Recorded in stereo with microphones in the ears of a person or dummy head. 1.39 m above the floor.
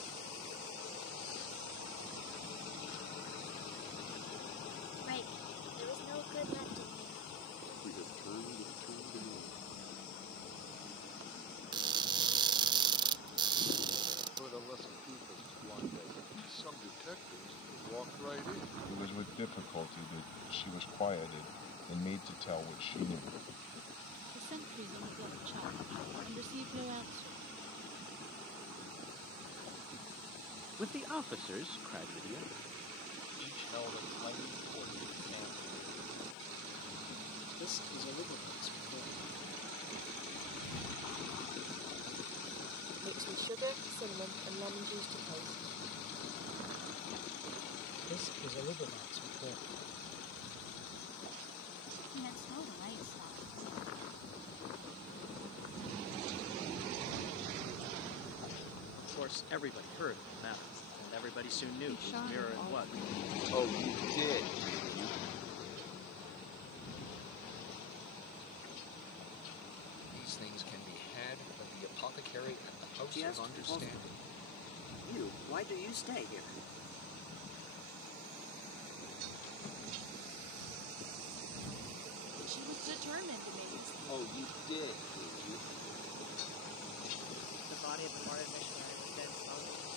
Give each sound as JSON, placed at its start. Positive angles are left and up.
{"t": 5.1, "sound": "a woman speaking", "side_deg": 75}
{"t": 7.8, "sound": "a man speaking", "side_deg": 70}
{"t": 11.7, "sound": "crushing", "side_deg": -25}
{"t": 14.4, "sound": "a man speaking", "side_deg": 0}
{"t": 18.9, "sound": "a man speaking", "side_deg": 35}
{"t": 24.3, "sound": "a woman speaking", "side_deg": -40}
{"t": 30.8, "sound": "a man speaking", "side_deg": -5}
{"t": 33.4, "sound": "a man speaking", "side_deg": 30}
{"t": 37.6, "sound": "a man speaking", "side_deg": 55}
{"t": 43.0, "sound": "a woman speaking", "side_deg": -20}
{"t": 48.1, "sound": "a man speaking", "side_deg": 40}
{"t": 52.1, "sound": "a woman speaking", "side_deg": 60}
{"t": 59.0, "sound": "a man speaking", "side_deg": 60}
{"t": 61.9, "sound": "a woman speaking", "side_deg": 50}
{"t": 63.5, "sound": "a man speaking", "side_deg": 15}
{"t": 70.1, "sound": "a man speaking", "side_deg": 60}
{"t": 73.1, "sound": "a man speaking", "side_deg": 55}
{"t": 82.5, "sound": "a woman speaking", "side_deg": -75}
{"t": 84.1, "sound": "a man speaking", "side_deg": 30}
{"t": 87.7, "sound": "a man speaking", "side_deg": 60}